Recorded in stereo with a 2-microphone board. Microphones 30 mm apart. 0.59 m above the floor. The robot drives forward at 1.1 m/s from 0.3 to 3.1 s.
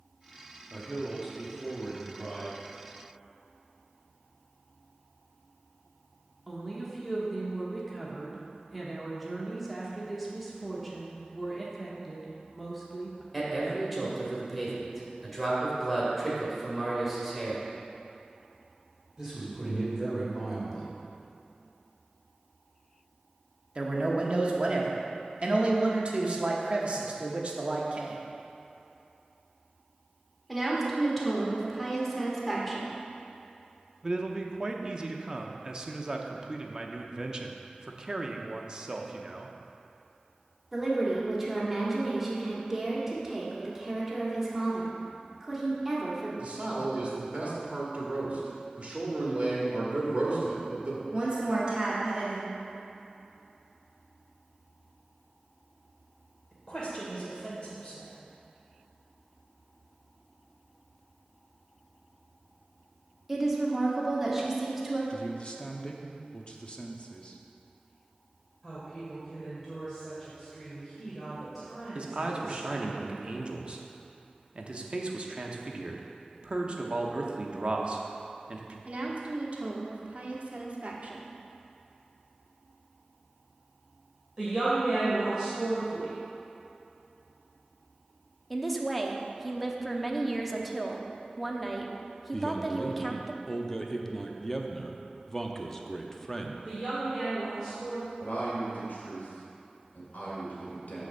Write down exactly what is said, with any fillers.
A herald stood forward and cried, "Only a few of them were recovered, and our journeys after this misfortune were affected mostly." At every jolt of the pavement, a drop of blood trickled from Marius' hair. This was putting it very mildly. There were no windows whatever, and only one or two slight crevices through which the light came. Announced in a tone of pious satisfaction. But it'll be quite easy to come as soon as I've completed my new invention for carrying oneself, you know. The liberty which your imagination had dared to take with the character of his father, could he ever forget? The sow is the best part to roast. The shoulder and leg are good roasted, but the... Once more Tad put in. The question is offensive, sir. It is remarkable that she seems to have... To the understanding or to the senses? How people can endure such extreme heat all the time. His eyes were shining like an angel's, and his face was transfigured, purged of all earthly dross, and... Announced in a tone of pious satisfaction. The young man walked scornfully. In this way, he lived for many years until, one night, he the thought that he would count the... Olga Ignatyevna, Vanka's great friend. The young man walked scornfully. But I knew the truth, and I would live down.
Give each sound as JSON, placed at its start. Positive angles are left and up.
{"t": 0.7, "sound": "a man speaking", "side_deg": -15, "distance_m": 1.3}
{"t": 6.5, "sound": "a woman speaking", "side_deg": 0, "distance_m": 1.0}
{"t": 13.3, "sound": "a man speaking", "side_deg": 0, "distance_m": 1.7}
{"t": 19.2, "sound": "a man speaking", "side_deg": -15, "distance_m": 2.5}
{"t": 23.8, "sound": "a man speaking", "side_deg": -40, "distance_m": 1.0}
{"t": 30.5, "sound": "a woman speaking", "side_deg": 5, "distance_m": 1.7}
{"t": 34.0, "sound": "a man speaking", "side_deg": -25, "distance_m": 0.6}
{"t": 40.7, "sound": "a woman speaking", "side_deg": -10, "distance_m": 1.6}
{"t": 46.4, "sound": "a man speaking", "side_deg": -45, "distance_m": 1.8}
{"t": 51.1, "sound": "a woman speaking", "side_deg": -35, "distance_m": 1.2}
{"t": 56.5, "sound": "a woman speaking", "side_deg": 35, "distance_m": 2.5}
{"t": 63.3, "sound": "a woman speaking", "side_deg": -10, "distance_m": 1.4}
{"t": 65.1, "sound": "a man speaking", "side_deg": 35, "distance_m": 0.8}
{"t": 68.6, "sound": "a woman speaking", "side_deg": -5, "distance_m": 2.0}
{"t": 72.0, "sound": "a man speaking", "side_deg": -40, "distance_m": 0.8}
{"t": 78.8, "sound": "a woman speaking", "side_deg": -50, "distance_m": 1.1}
{"t": 84.4, "sound": "a woman speaking", "side_deg": -20, "distance_m": 1.9}
{"t": 88.5, "sound": "a woman speaking", "side_deg": 0, "distance_m": 0.7}
{"t": 92.3, "sound": "a man speaking", "side_deg": 20, "distance_m": 0.6}
{"t": 96.7, "sound": "a woman speaking", "side_deg": -10, "distance_m": 2.0}
{"t": 98.2, "sound": "a man speaking", "side_deg": 70, "distance_m": 2.0}